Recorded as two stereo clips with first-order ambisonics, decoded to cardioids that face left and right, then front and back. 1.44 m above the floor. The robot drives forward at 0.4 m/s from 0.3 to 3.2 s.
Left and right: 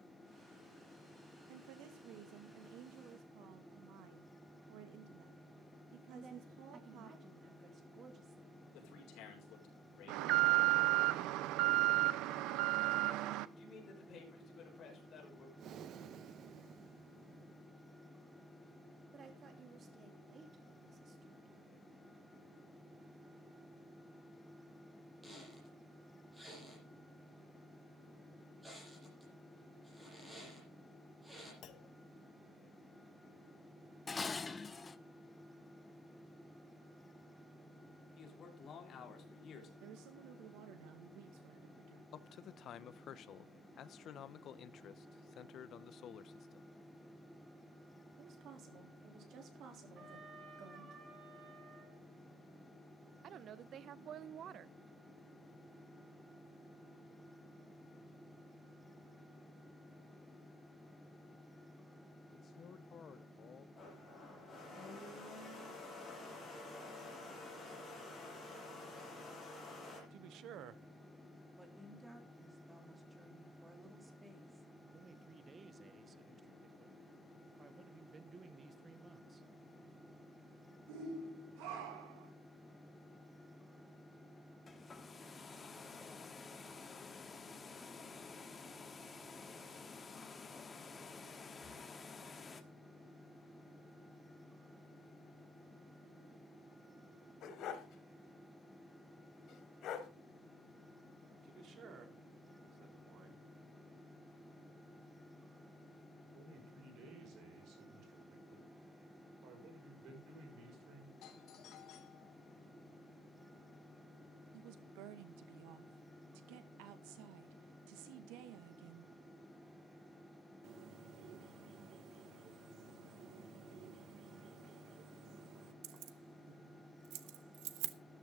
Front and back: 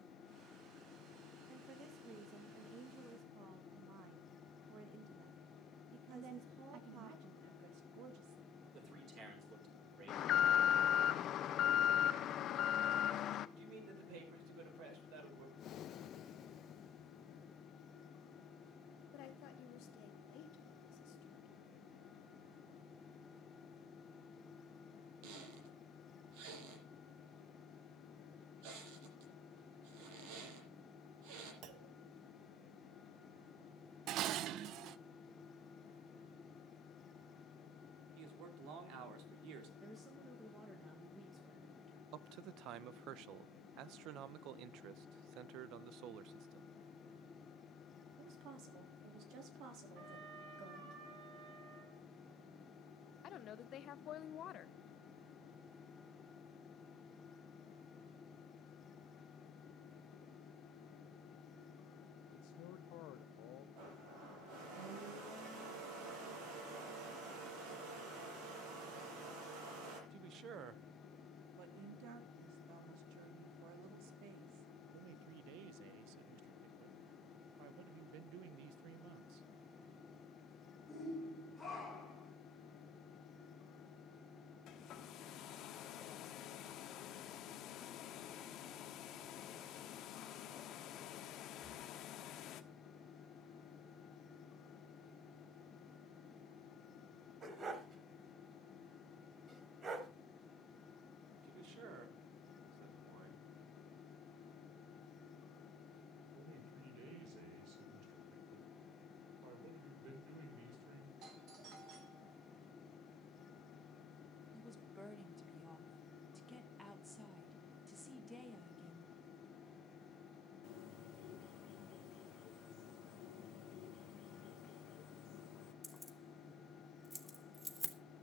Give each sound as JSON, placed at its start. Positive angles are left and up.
{"t": 1.5, "sound": "a woman speaking", "azimuth_deg": -110, "distance_m": 1.9}
{"t": 6.1, "sound": "a woman speaking", "azimuth_deg": -155, "distance_m": 2.0}
{"t": 8.7, "sound": "a man speaking", "azimuth_deg": 125, "distance_m": 6.0}
{"t": 10.1, "sound": "an alarm", "azimuth_deg": -55, "distance_m": 0.6}
{"t": 13.6, "sound": "a man speaking", "azimuth_deg": 150, "distance_m": 6.5}
{"t": 15.6, "sound": "breathing", "azimuth_deg": -45, "distance_m": 0.8}
{"t": 19.1, "sound": "a woman speaking", "azimuth_deg": -25, "distance_m": 3.0}
{"t": 25.2, "sound": "a squeak", "azimuth_deg": -175, "distance_m": 8.5}
{"t": 31.6, "sound": "a clunk", "azimuth_deg": 135, "distance_m": 1.1}
{"t": 34.1, "sound": "dishes clattering", "azimuth_deg": 160, "distance_m": 0.6}
{"t": 38.2, "sound": "a man speaking", "azimuth_deg": 150, "distance_m": 3.5}
{"t": 39.8, "sound": "a woman speaking", "azimuth_deg": -105, "distance_m": 1.9}
{"t": 42.1, "sound": "a man speaking", "azimuth_deg": 145, "distance_m": 0.8}
{"t": 48.2, "sound": "a woman speaking", "azimuth_deg": -140, "distance_m": 3.5}
{"t": 49.9, "sound": "a trumpet", "azimuth_deg": -145, "distance_m": 9.5}
{"t": 53.2, "sound": "a woman speaking", "azimuth_deg": -40, "distance_m": 0.5}
{"t": 62.3, "sound": "a man speaking", "azimuth_deg": 25, "distance_m": 0.7}
{"t": 63.8, "sound": "a blender", "azimuth_deg": 165, "distance_m": 7.0}
{"t": 70.1, "sound": "a man speaking", "azimuth_deg": -130, "distance_m": 0.9}
{"t": 71.6, "sound": "a woman speaking", "azimuth_deg": -175, "distance_m": 2.5}
{"t": 74.9, "sound": "a man speaking", "azimuth_deg": -160, "distance_m": 0.9}
{"t": 80.9, "sound": "a shout", "azimuth_deg": -90, "distance_m": 5.5}
{"t": 84.7, "sound": "a hair dryer", "azimuth_deg": 25, "distance_m": 1.2}
{"t": 91.6, "sound": "breathing", "azimuth_deg": 50, "distance_m": 2.0}
{"t": 97.4, "sound": "a dog barking", "azimuth_deg": 120, "distance_m": 1.8}
{"t": 101.4, "sound": "a man speaking", "azimuth_deg": -145, "distance_m": 3.0}
{"t": 106.3, "sound": "a man speaking", "azimuth_deg": -140, "distance_m": 6.0}
{"t": 111.2, "sound": "a doorbell", "azimuth_deg": 130, "distance_m": 2.5}
{"t": 114.5, "sound": "a woman speaking", "azimuth_deg": -90, "distance_m": 1.9}
{"t": 120.6, "sound": "a bird", "azimuth_deg": -40, "distance_m": 1.7}
{"t": 125.8, "sound": "keys jangling", "azimuth_deg": -90, "distance_m": 1.0}